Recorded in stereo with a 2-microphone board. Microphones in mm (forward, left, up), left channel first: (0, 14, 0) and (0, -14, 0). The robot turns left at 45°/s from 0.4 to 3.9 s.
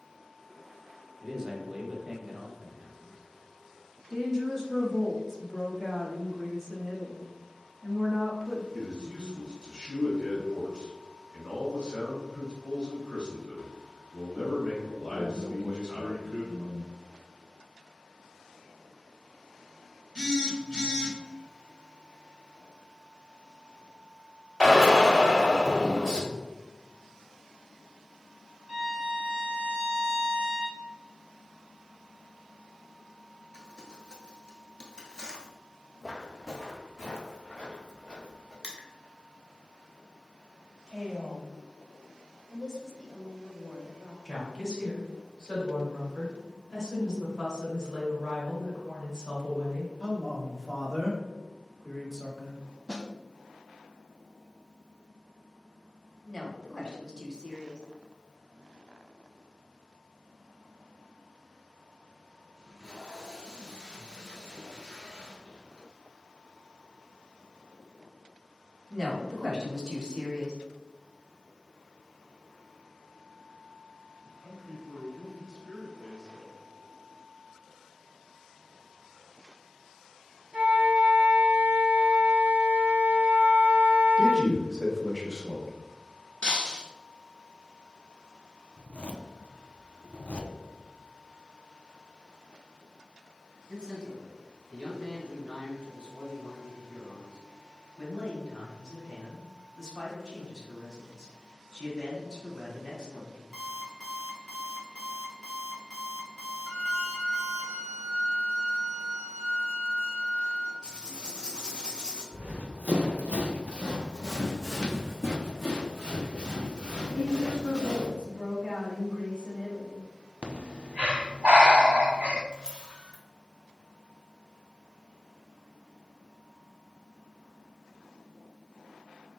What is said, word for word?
It is, I believe, but thank God. Dangerous revolts broke out in Greece and Italy, and were not put... It is useless to shoe a dead horse. In all the sound principles of Christendom will never make the lives of each other good one. Ale. And this was the only reward that brought. Jack is here, said Lord Rumford, as soon as the fuss of his late arrival had worn itself away. How long, father? queried Sarpent. No, the question's too serious. No, the question is too serious. Hungry for a wounded spirit, they say. Did you? Said Fletcher slowly. In simple, the young man drew nigher to the swarthy line of the Hurons. When laying time was at hand, despite the changes to her residence, she abandoned her web and exclaimed, Dangerous revolts broke out in Greece and Italy.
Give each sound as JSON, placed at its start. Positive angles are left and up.
{"t": 1.2, "sound": "a man speaking", "side_deg": -15, "distance_m": 1.0}
{"t": 4.1, "sound": "a woman speaking", "side_deg": 5, "distance_m": 1.1}
{"t": 8.7, "sound": "a man speaking", "side_deg": 20, "distance_m": 1.6}
{"t": 15.1, "sound": "a man speaking", "side_deg": -10, "distance_m": 1.3}
{"t": 20.1, "sound": "a phone buzzing", "side_deg": 25, "distance_m": 1.2}
{"t": 24.6, "sound": "a drill", "side_deg": 10, "distance_m": 1.6}
{"t": 28.7, "sound": "a violin", "side_deg": -25, "distance_m": 1.3}
{"t": 33.5, "sound": "crumpling", "side_deg": 20, "distance_m": 1.0}
{"t": 36.0, "sound": "footsteps", "side_deg": 10, "distance_m": 0.7}
{"t": 38.6, "sound": "crushing", "side_deg": -25, "distance_m": 0.9}
{"t": 40.9, "sound": "a woman speaking", "side_deg": -25, "distance_m": 1.4}
{"t": 42.5, "sound": "a woman speaking", "side_deg": 20, "distance_m": 0.9}
{"t": 44.2, "sound": "a woman speaking", "side_deg": 0, "distance_m": 1.5}
{"t": 50.0, "sound": "a man speaking", "side_deg": 5, "distance_m": 0.9}
{"t": 52.9, "sound": "a snare drum", "side_deg": 25, "distance_m": 0.5}
{"t": 56.2, "sound": "a woman speaking", "side_deg": 30, "distance_m": 1.0}
{"t": 62.6, "sound": "tape being pulled", "side_deg": 10, "distance_m": 1.9}
{"t": 68.9, "sound": "a woman speaking", "side_deg": -20, "distance_m": 1.2}
{"t": 74.2, "sound": "a man speaking", "side_deg": -5, "distance_m": 1.3}
{"t": 80.5, "sound": "a flute", "side_deg": -65, "distance_m": 0.6}
{"t": 84.2, "sound": "a man speaking", "side_deg": -5, "distance_m": 1.0}
{"t": 86.4, "sound": "breaking glass", "side_deg": 40, "distance_m": 0.9}
{"t": 88.8, "sound": "a zipper", "side_deg": 60, "distance_m": 0.5}
{"t": 93.7, "sound": "a man speaking", "side_deg": 35, "distance_m": 2.0}
{"t": 98.0, "sound": "a man speaking", "side_deg": 5, "distance_m": 1.9}
{"t": 103.5, "sound": "an alarm clock", "side_deg": 15, "distance_m": 1.7}
{"t": 106.7, "sound": "a violin", "side_deg": 25, "distance_m": 1.7}
{"t": 110.8, "sound": "writing", "side_deg": 30, "distance_m": 1.8}
{"t": 112.3, "sound": "running footsteps", "side_deg": -65, "distance_m": 0.9}
{"t": 117.1, "sound": "a woman speaking", "side_deg": -5, "distance_m": 1.5}
{"t": 120.4, "sound": "breathing", "side_deg": -50, "distance_m": 0.6}
{"t": 122.5, "sound": "a camera shutter", "side_deg": 25, "distance_m": 1.3}